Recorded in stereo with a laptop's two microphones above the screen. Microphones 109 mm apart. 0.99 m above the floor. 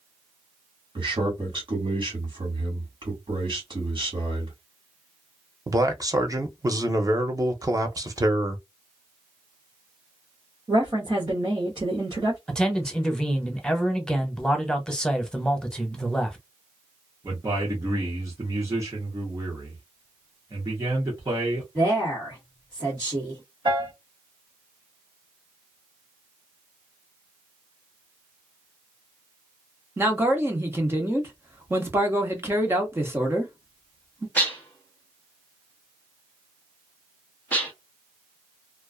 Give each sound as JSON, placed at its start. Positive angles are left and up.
{"t": 0.9, "sound": "a man speaking", "side_deg": -45, "distance_m": 1.3}
{"t": 5.7, "sound": "a man speaking", "side_deg": -35, "distance_m": 0.5}
{"t": 10.7, "sound": "a woman speaking", "side_deg": -45, "distance_m": 0.8}
{"t": 12.5, "sound": "a man speaking", "side_deg": 5, "distance_m": 0.8}
{"t": 17.2, "sound": "a man speaking", "side_deg": -30, "distance_m": 0.7}
{"t": 21.8, "sound": "a woman speaking", "side_deg": -25, "distance_m": 1.1}
{"t": 23.6, "sound": "a piano", "side_deg": -50, "distance_m": 1.4}
{"t": 30.0, "sound": "a man speaking", "side_deg": -20, "distance_m": 0.7}
{"t": 34.4, "sound": "dishes clattering", "side_deg": 15, "distance_m": 0.7}